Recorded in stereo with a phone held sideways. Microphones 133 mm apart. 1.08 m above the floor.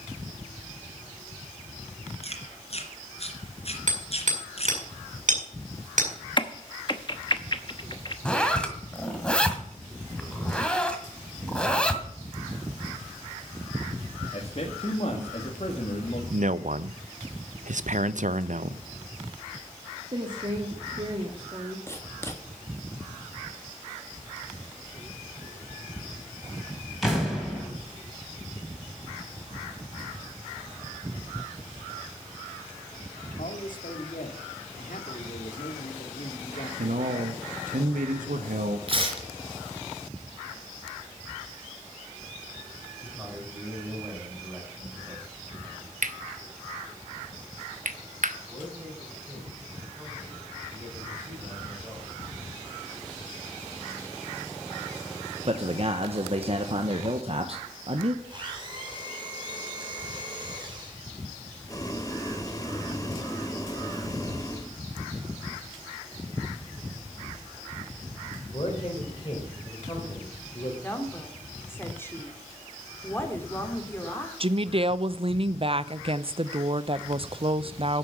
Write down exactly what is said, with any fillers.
Two months as a prisoner. No one. His parents are unknown. It's been a strange experience for me. All this started yet. Happily, there was no one. In all, ten meetings were held. But to the gods, as they sat upon their hilltops, a new... Word came to the king and company with Dumbo, said she. What is wrong with your eye? Jimmie Dale was leaning back against the door that was closed now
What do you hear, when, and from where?
2.2 s chewing: 50° left (ahead or behind), 3 m
3.9 s hammering: 65° right (ahead or behind), 7 m
6.4 s a crack: 35° left (ahead or behind), 0.9 m
8.2 s a zipper: 10° left (ahead or behind), 1.8 m
14.3 s a man speaking: 50° left (ahead or behind), 1.8 m
16.3 s a man speaking: 65° right (ahead or behind), 0.6 m
20.1 s a woman speaking: 35° right (ahead or behind), 1.8 m
21.9 s writing: 20° left (ahead or behind), 1.5 m
27.0 s an explosion: centre (ahead or behind), 4 m
33.4 s a man speaking: 80° left, 2 m
36.8 s a man speaking: 80° right, 1.0 m
38.9 s tearing paper: 40° right (ahead or behind), 3 m
43.0 s a man speaking: 15° right (ahead or behind), 6 m
46.0 s cutlery clinking: 70° right (ahead or behind), 1.0 m
48.5 s a man speaking: 25° right (ahead or behind), 6 m
55.5 s a man speaking: 45° right (ahead or behind), 1.0 m
58.3 s a blender: 35° right (ahead or behind), 4.5 m
61.7 s boiling: 25° left (ahead or behind), 1.6 m
68.5 s a man speaking: 40° left (ahead or behind), 3.5 m
70.8 s a woman speaking: 15° left (ahead or behind), 2.5 m
74.4 s a woman speaking: 45° right (ahead or behind), 0.5 m